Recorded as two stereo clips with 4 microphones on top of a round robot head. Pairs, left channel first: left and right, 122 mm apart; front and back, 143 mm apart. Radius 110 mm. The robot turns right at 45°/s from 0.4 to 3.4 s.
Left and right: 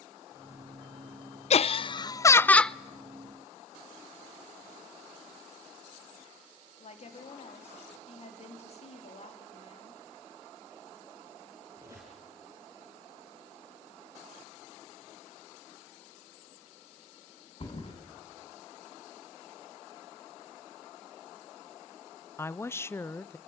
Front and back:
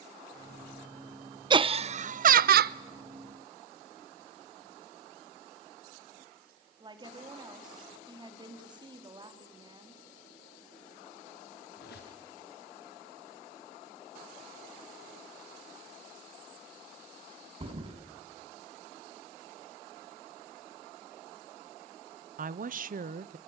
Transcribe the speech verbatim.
Like everyone else, he had been to see the Laughing Man. I was sure that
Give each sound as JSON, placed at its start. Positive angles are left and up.
{"t": 1.5, "sound": "laughter", "azimuth_deg": 120, "distance_m": 0.7}
{"t": 6.8, "sound": "a woman speaking", "azimuth_deg": 120, "distance_m": 3.5}
{"t": 11.8, "sound": "a squeak", "azimuth_deg": -15, "distance_m": 5.0}
{"t": 17.6, "sound": "a thud", "azimuth_deg": 130, "distance_m": 6.0}
{"t": 22.4, "sound": "a woman speaking", "azimuth_deg": 160, "distance_m": 0.8}